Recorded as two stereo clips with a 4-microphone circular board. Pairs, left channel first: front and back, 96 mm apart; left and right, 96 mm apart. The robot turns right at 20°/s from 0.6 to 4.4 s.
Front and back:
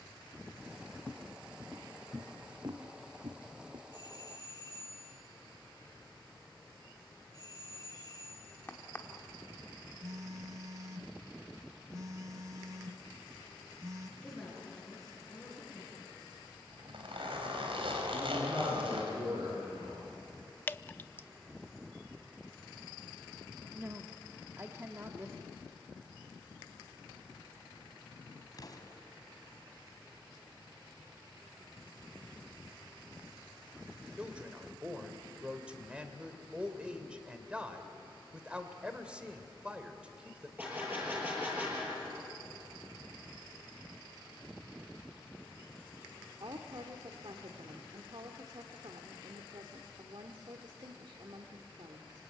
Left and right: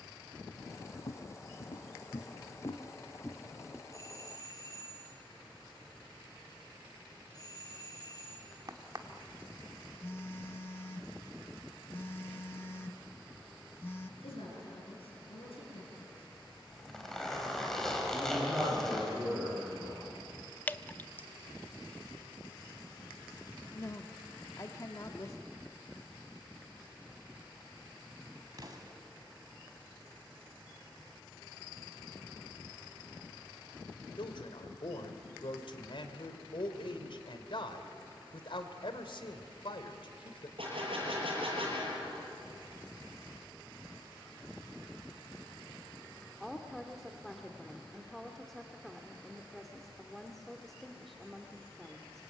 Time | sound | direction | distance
0.9 | footsteps | 65° left | 1.4 m
3.9 | a doorbell | 35° left | 4 m
8.7 | a crack | 55° right | 1.6 m
10.0 | a phone buzzing | 145° left | 0.5 m
14.2 | a woman speaking | 90° left | 9 m
16.7 | a zipper | 175° left | 4 m
18.1 | a man speaking | 175° right | 9.5 m
20.7 | dripping | 45° left | 0.5 m
23.7 | a woman speaking | 125° left | 1.0 m
28.5 | an explosion | 45° right | 2.5 m
34.2 | a man speaking | 105° left | 2 m
40.6 | a gunshot | 110° right | 8.5 m
46.4 | a woman speaking | 175° left | 1.6 m